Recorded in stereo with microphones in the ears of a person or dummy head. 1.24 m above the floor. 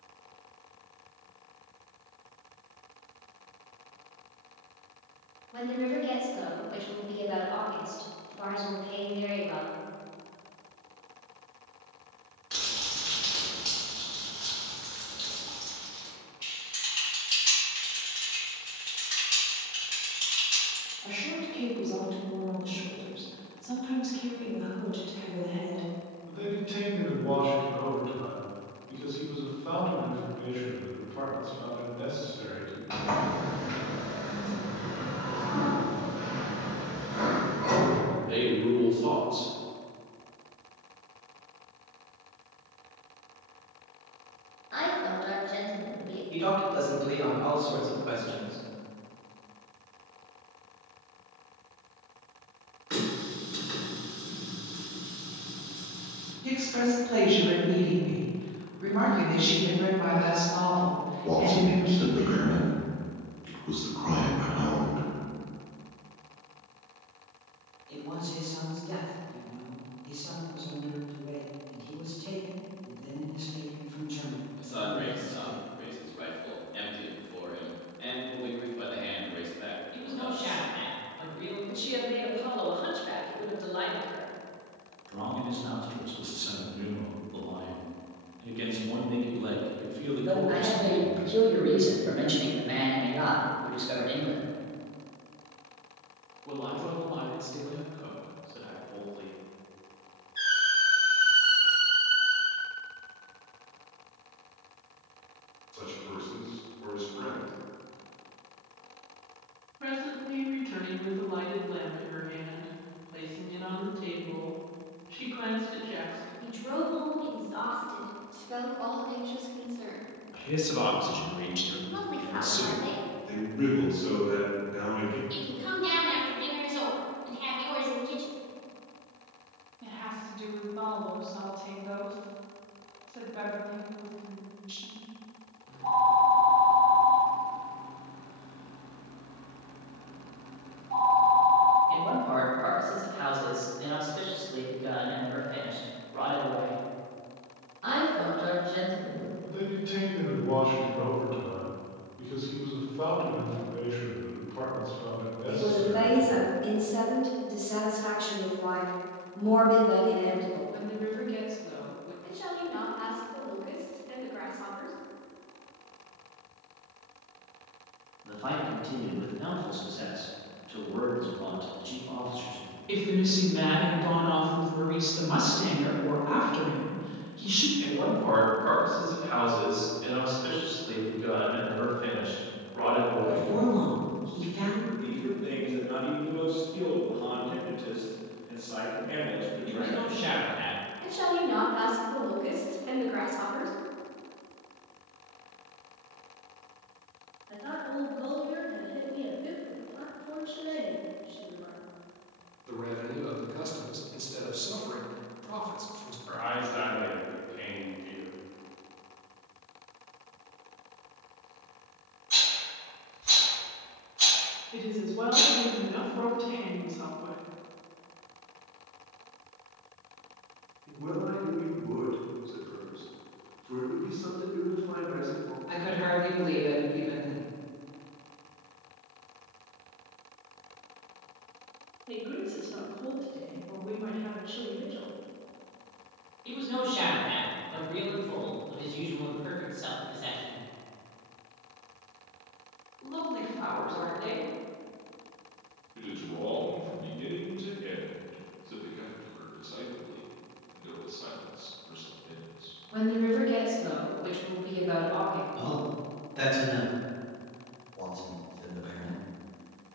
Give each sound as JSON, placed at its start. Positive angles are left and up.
{"t": 5.5, "sound": "a woman speaking", "side_deg": 25, "distance_m": 1.2}
{"t": 12.5, "sound": "crumpling", "side_deg": 0, "distance_m": 0.7}
{"t": 16.4, "sound": "typing on a keyboard", "side_deg": -10, "distance_m": 1.8}
{"t": 21.0, "sound": "a woman speaking", "side_deg": -5, "distance_m": 1.1}
{"t": 26.3, "sound": "a man speaking", "side_deg": 0, "distance_m": 1.6}
{"t": 32.9, "sound": "a sliding door", "side_deg": 15, "distance_m": 1.4}
{"t": 38.1, "sound": "a man speaking", "side_deg": -50, "distance_m": 1.1}
{"t": 44.7, "sound": "a woman speaking", "side_deg": 50, "distance_m": 0.8}
{"t": 46.3, "sound": "a man speaking", "side_deg": -60, "distance_m": 0.9}
{"t": 52.9, "sound": "a running tap", "side_deg": -50, "distance_m": 1.8}
{"t": 56.4, "sound": "a woman speaking", "side_deg": -35, "distance_m": 1.3}
{"t": 61.2, "sound": "a man speaking", "side_deg": -15, "distance_m": 0.7}
{"t": 67.9, "sound": "a man speaking", "side_deg": 0, "distance_m": 1.4}
{"t": 74.6, "sound": "a man speaking", "side_deg": 35, "distance_m": 0.9}
{"t": 79.9, "sound": "a man speaking", "side_deg": 40, "distance_m": 1.0}
{"t": 81.7, "sound": "a woman speaking", "side_deg": 55, "distance_m": 0.6}
{"t": 85.1, "sound": "a man speaking", "side_deg": -60, "distance_m": 0.5}
{"t": 90.3, "sound": "a man speaking", "side_deg": -30, "distance_m": 0.6}
{"t": 96.5, "sound": "a woman speaking", "side_deg": -10, "distance_m": 0.5}
{"t": 100.3, "sound": "a squeak", "side_deg": -20, "distance_m": 1.2}
{"t": 105.7, "sound": "a man speaking", "side_deg": -10, "distance_m": 1.6}
{"t": 109.8, "sound": "a woman speaking", "side_deg": -60, "distance_m": 1.4}
{"t": 116.4, "sound": "a woman speaking", "side_deg": 65, "distance_m": 1.1}
{"t": 118.3, "sound": "a woman speaking", "side_deg": -25, "distance_m": 0.6}
{"t": 120.3, "sound": "a man speaking", "side_deg": 85, "distance_m": 0.5}
{"t": 121.8, "sound": "a woman speaking", "side_deg": 60, "distance_m": 0.5}
{"t": 123.3, "sound": "a man speaking", "side_deg": 35, "distance_m": 1.1}
{"t": 125.3, "sound": "a woman speaking", "side_deg": -30, "distance_m": 0.9}
{"t": 129.8, "sound": "a woman speaking", "side_deg": -25, "distance_m": 0.5}
{"t": 135.7, "sound": "a phone ringing", "side_deg": -45, "distance_m": 1.0}
{"t": 141.9, "sound": "a man speaking", "side_deg": -75, "distance_m": 0.6}
{"t": 147.8, "sound": "a woman speaking", "side_deg": -35, "distance_m": 1.0}
{"t": 149.4, "sound": "a man speaking", "side_deg": 20, "distance_m": 1.0}
{"t": 155.5, "sound": "a woman speaking", "side_deg": -20, "distance_m": 1.1}
{"t": 160.7, "sound": "a woman speaking", "side_deg": 40, "distance_m": 0.6}
{"t": 162.2, "sound": "a woman speaking", "side_deg": 10, "distance_m": 1.2}
{"t": 168.2, "sound": "a man speaking", "side_deg": -20, "distance_m": 1.0}
{"t": 172.9, "sound": "a woman speaking", "side_deg": 0, "distance_m": 0.5}
{"t": 177.8, "sound": "a man speaking", "side_deg": -60, "distance_m": 0.9}
{"t": 183.2, "sound": "a woman speaking", "side_deg": -50, "distance_m": 0.8}
{"t": 184.9, "sound": "a man speaking", "side_deg": -15, "distance_m": 1.6}
{"t": 189.7, "sound": "a man speaking", "side_deg": -30, "distance_m": 0.5}
{"t": 191.0, "sound": "a woman speaking", "side_deg": -75, "distance_m": 0.8}
{"t": 197.5, "sound": "a woman speaking", "side_deg": -25, "distance_m": 0.9}
{"t": 202.7, "sound": "a man speaking", "side_deg": -40, "distance_m": 0.6}
{"t": 206.3, "sound": "a man speaking", "side_deg": 15, "distance_m": 1.2}
{"t": 212.3, "sound": "a rattle", "side_deg": -50, "distance_m": 1.7}
{"t": 214.7, "sound": "a woman speaking", "side_deg": -25, "distance_m": 0.8}
{"t": 220.9, "sound": "a man speaking", "side_deg": -40, "distance_m": 0.6}
{"t": 225.7, "sound": "a woman speaking", "side_deg": 20, "distance_m": 0.8}
{"t": 232.1, "sound": "a woman speaking", "side_deg": -5, "distance_m": 0.5}
{"t": 236.4, "sound": "a man speaking", "side_deg": 0, "distance_m": 1.6}
{"t": 243.0, "sound": "a woman speaking", "side_deg": 30, "distance_m": 1.0}
{"t": 245.9, "sound": "a man speaking", "side_deg": -50, "distance_m": 0.6}
{"t": 252.9, "sound": "a woman speaking", "side_deg": -25, "distance_m": 0.8}
{"t": 255.6, "sound": "a man speaking", "side_deg": -5, "distance_m": 0.7}
{"t": 257.9, "sound": "a man speaking", "side_deg": 25, "distance_m": 1.2}